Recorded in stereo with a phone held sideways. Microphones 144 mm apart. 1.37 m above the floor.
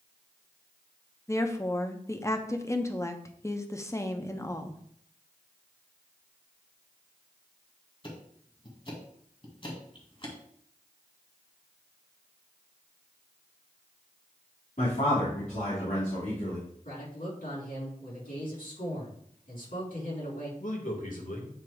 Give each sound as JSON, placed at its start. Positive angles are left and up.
{"t": 1.3, "sound": "a woman speaking", "side_deg": 20, "distance_m": 0.8}
{"t": 8.0, "sound": "ticking", "side_deg": 40, "distance_m": 1.9}
{"t": 14.8, "sound": "a man speaking", "side_deg": 80, "distance_m": 3.0}
{"t": 16.9, "sound": "a man speaking", "side_deg": 85, "distance_m": 4.5}
{"t": 20.6, "sound": "a man speaking", "side_deg": 70, "distance_m": 1.7}